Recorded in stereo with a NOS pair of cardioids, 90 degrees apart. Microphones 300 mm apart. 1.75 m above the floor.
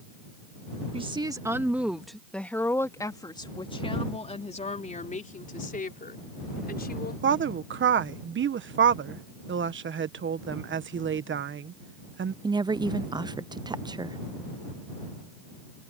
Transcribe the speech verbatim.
He sees unmoved the heroic efforts which Hannibal and his army are making to save her, and she will... Father will cry. Be with father, Elisha had told them as he lay dying. And he never even offered to touch her.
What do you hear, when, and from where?
0.9 s a woman speaking: 20° right; by 7.1 s 35° left
7.2 s a woman speaking: 45° right
12.4 s a woman speaking: 15° right